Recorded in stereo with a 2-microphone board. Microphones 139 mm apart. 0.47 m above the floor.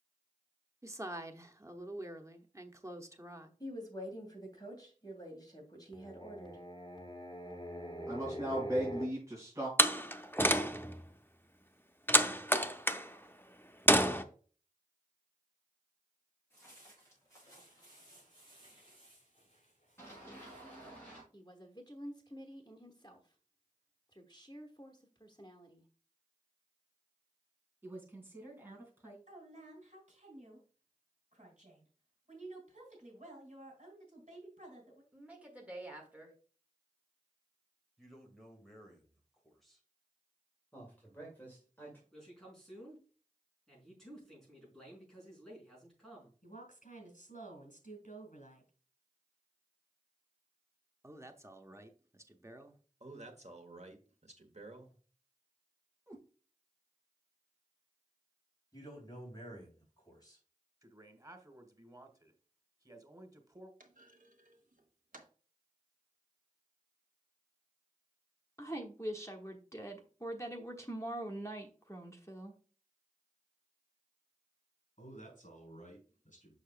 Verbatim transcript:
She sighed a little wearily and closed her eye. He was waiting for the coach, your ladyship, which he had ordered. I must now beg leave to stop. He was a vigilance committee in himself, through sheer force of personality. He was considered out of place. Oh, lamb, how can you? Cried Jane, when you know perfectly well you're our own little baby brother that would... Make it the day after. You don't know Marion, of course. Off to breakfast. I... Will she come soon? And he too thinks me to blame because his lady hasn't come. He walks kind of slow and stooped over like. Oh, that's all right, Mister Barrow. Oh, that's all right, Mister Barrow. You don't know Marion, of course. Should reign afterwards be wanted. He has only to pour... I wish I were dead, or that it were tomorrow night, groaned Phil. Oh, that's all right, Mister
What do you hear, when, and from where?
0.8 s a woman speaking: 20° right (ahead or behind), 0.9 m
3.6 s a woman speaking: 30° left (ahead or behind), 2.5 m
5.9 s singing: 35° left (ahead or behind), 1.0 m
8.1 s a man speaking: 20° right (ahead or behind), 3.5 m
9.8 s a door slam: 15° left (ahead or behind), 0.5 m
16.5 s footsteps: 20° left (ahead or behind), 5.5 m; by 21.0 s 75° left (ahead or behind), 3 m
20.0 s running footsteps: 20° left (ahead or behind), 4 m; by 21.2 s 10° left (ahead or behind), 4.5 m
21.3 s a woman speaking: 30° left (ahead or behind), 0.9 m
27.8 s a woman speaking: 15° right (ahead or behind), 3.5 m
29.3 s a woman speaking: 50° right (ahead or behind), 3 m
35.1 s a woman speaking: 10° right (ahead or behind), 1.6 m
38.0 s a man speaking: centre (ahead or behind), 2 m
40.7 s a man speaking: 15° left (ahead or behind), 2 m
42.1 s a man speaking: 5° left (ahead or behind), 5 m
46.4 s a woman speaking: 70° left (ahead or behind), 2.5 m
51.0 s a man speaking: 20° right (ahead or behind), 0.8 m
53.0 s a man speaking: 55° right (ahead or behind), 1.3 m
56.1 s a cat meowing: 20° right (ahead or behind), 4 m
58.7 s a man speaking: 30° left (ahead or behind), 3.5 m
60.8 s a man speaking: 25° right (ahead or behind), 1.2 m
63.8 s a clunk: 75° right (ahead or behind), 1.1 m
68.6 s a woman speaking: 20° left (ahead or behind), 1.1 m
75.0 s a man speaking: 60° left (ahead or behind), 4 m